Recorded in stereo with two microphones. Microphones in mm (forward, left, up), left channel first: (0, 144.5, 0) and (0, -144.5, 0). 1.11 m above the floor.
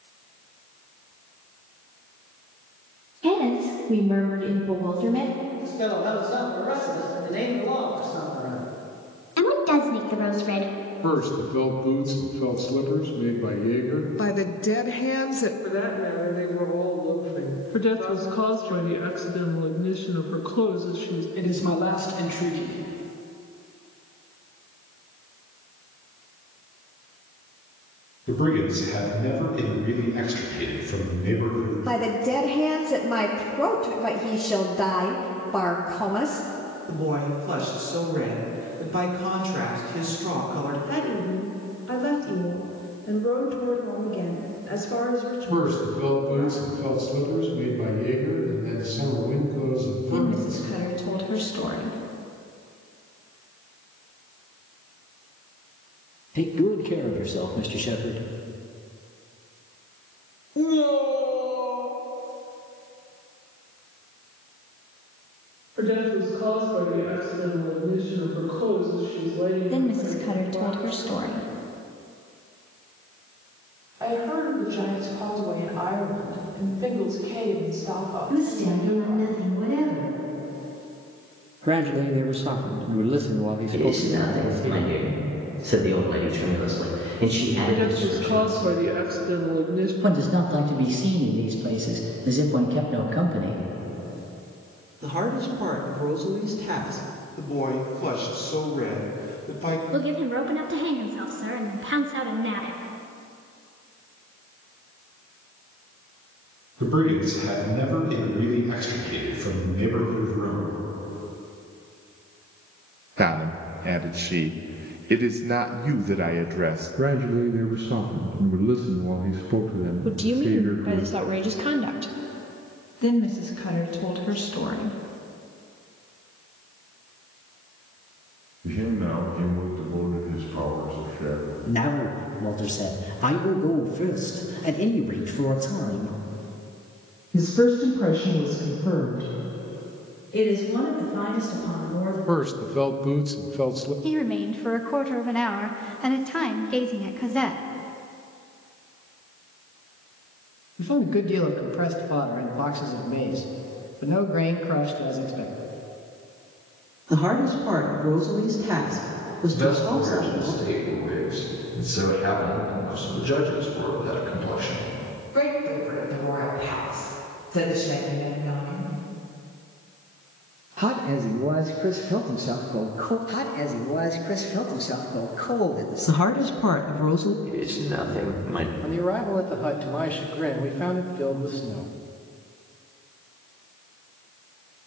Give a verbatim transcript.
Hence, we murmured in bewilderment. This fellow held us up and arrested us in the name of the law or something or other. And what does make the rose red? First, the felt boots and felt slippers made by Jaeger. By the dead hands that... For that matter, they were all loafing. Her death was caused by the accidental ignition of her clothes as she was... It is my last entreaty. The brigands have never been really extricated from the neighborhood. By the dead hands at my throat, but he shall die, Barcomas. The boy flushed so red that by contrast his straw-colored head. That evening, I left Ewell and rode toward home again, as far as Richmond. First, the felt boots and felt slippers made by Jaeger, and then summer wind clothes of fur. Then Missus Cutter told her story. Take good care of yourself, Mister Shepherd. No! Her death was caused by the accidental ignition of her clothes as she was laying... Then Missus Cutter told her story. I heard of the Giant's Causeway in Ireland, and Fingal's Cave in Stockholm. You stand on nothing whatever. Gradually they were softened and would listen while he spoke. It's nothing, my dear, said the old lady tremulously, and she added... Her death was caused by the accidental ignition. One does not like to be seen in these places, as if one kept no company. The hardest part of Rosalie's task, the boy flushed so red that by... We'll give him rope enough to hang himself, sir, and then pounce out and nab him. The brigands have never been really extricated from the neighborhood room. Madam, added she, it is not you that I address. Gradually they were softened and would listen while he spoke to them. What do you mean by this outrageous conduct? Then Missus Cutter told her story. To him now came what devoted his powers of shadow. Now, Walter said, I will go first, at any rate for a time. His first impression was confirmed. It is one of the finest upon north. First, the felt boots and felt slippers. He remained for a quarter of an hour, at a time gazing at Cosette. We found a good deal of compressed fodder in boxes of maize, but no grain crushed as expected. The hardest part of Rosalie's task was to also the state waves, and so it happened that most of the judges were of that complexion. Great favorite of the royal palace, said the shaggy man yawning. Hot as he was, Chris felt himself go cold. Hot as he was, Chris felt himself go cold at the... The hardest part of Rosalie is nothing. My... On the arrival at the hut, to my chagrin, we found it filled with snow.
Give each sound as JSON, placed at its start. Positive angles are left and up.
{"t": 3.2, "sound": "a woman speaking", "side_deg": -25, "distance_m": 1.5}
{"t": 5.6, "sound": "a man speaking", "side_deg": 30, "distance_m": 4.0}
{"t": 9.4, "sound": "a woman speaking", "side_deg": 65, "distance_m": 1.1}
{"t": 11.0, "sound": "a man speaking", "side_deg": 65, "distance_m": 1.3}
{"t": 14.2, "sound": "a woman speaking", "side_deg": 50, "distance_m": 0.6}
{"t": 15.6, "sound": "a woman speaking", "side_deg": 55, "distance_m": 1.7}
{"t": 17.7, "sound": "a woman speaking", "side_deg": 70, "distance_m": 1.0}
{"t": 21.4, "sound": "a man speaking", "side_deg": 85, "distance_m": 2.5}
{"t": 28.3, "sound": "a man speaking", "side_deg": 35, "distance_m": 4.0}
{"t": 31.9, "sound": "a woman speaking", "side_deg": 0, "distance_m": 1.0}
{"t": 36.9, "sound": "a man speaking", "side_deg": -45, "distance_m": 1.8}
{"t": 40.9, "sound": "a woman speaking", "side_deg": 45, "distance_m": 2.5}
{"t": 45.5, "sound": "a man speaking", "side_deg": -35, "distance_m": 4.0}
{"t": 50.1, "sound": "a woman speaking", "side_deg": 65, "distance_m": 1.2}
{"t": 56.4, "sound": "a man speaking", "side_deg": 30, "distance_m": 1.0}
{"t": 60.6, "sound": "a man speaking", "side_deg": 55, "distance_m": 0.9}
{"t": 65.8, "sound": "a woman speaking", "side_deg": -45, "distance_m": 3.5}
{"t": 69.7, "sound": "a woman speaking", "side_deg": 20, "distance_m": 1.1}
{"t": 74.0, "sound": "a woman speaking", "side_deg": -10, "distance_m": 3.5}
{"t": 78.3, "sound": "a woman speaking", "side_deg": -70, "distance_m": 4.0}
{"t": 81.7, "sound": "a man speaking", "side_deg": -20, "distance_m": 1.0}
{"t": 83.7, "sound": "a man speaking", "side_deg": -35, "distance_m": 1.6}
{"t": 87.7, "sound": "a woman speaking", "side_deg": -30, "distance_m": 1.0}
{"t": 90.0, "sound": "a man speaking", "side_deg": -40, "distance_m": 1.3}
{"t": 95.0, "sound": "a woman speaking", "side_deg": -35, "distance_m": 1.6}
{"t": 97.4, "sound": "a man speaking", "side_deg": 30, "distance_m": 1.8}
{"t": 99.9, "sound": "a woman speaking", "side_deg": -40, "distance_m": 0.8}
{"t": 106.8, "sound": "a man speaking", "side_deg": -70, "distance_m": 3.5}
{"t": 113.2, "sound": "a man speaking", "side_deg": -35, "distance_m": 0.6}
{"t": 117.0, "sound": "a man speaking", "side_deg": -35, "distance_m": 0.6}
{"t": 120.0, "sound": "a woman speaking", "side_deg": -20, "distance_m": 0.6}
{"t": 123.0, "sound": "a woman speaking", "side_deg": 55, "distance_m": 1.0}
{"t": 128.6, "sound": "a man speaking", "side_deg": -60, "distance_m": 1.3}
{"t": 131.7, "sound": "a man speaking", "side_deg": 25, "distance_m": 0.8}
{"t": 137.3, "sound": "a woman speaking", "side_deg": 10, "distance_m": 1.3}
{"t": 140.3, "sound": "a woman speaking", "side_deg": 40, "distance_m": 4.5}
{"t": 142.3, "sound": "a man speaking", "side_deg": 0, "distance_m": 0.6}
{"t": 144.0, "sound": "a woman speaking", "side_deg": 5, "distance_m": 0.8}
{"t": 150.8, "sound": "a man speaking", "side_deg": 70, "distance_m": 1.0}
{"t": 157.1, "sound": "a woman speaking", "side_deg": -10, "distance_m": 2.0}
{"t": 159.5, "sound": "a man speaking", "side_deg": 45, "distance_m": 4.0}
{"t": 165.3, "sound": "a woman speaking", "side_deg": 60, "distance_m": 4.0}
{"t": 170.8, "sound": "a man speaking", "side_deg": -30, "distance_m": 0.7}
{"t": 173.3, "sound": "a man speaking", "side_deg": 35, "distance_m": 1.0}
{"t": 176.1, "sound": "a woman speaking", "side_deg": 75, "distance_m": 0.7}
{"t": 177.4, "sound": "a man speaking", "side_deg": -5, "distance_m": 1.2}
{"t": 178.8, "sound": "a man speaking", "side_deg": 5, "distance_m": 1.1}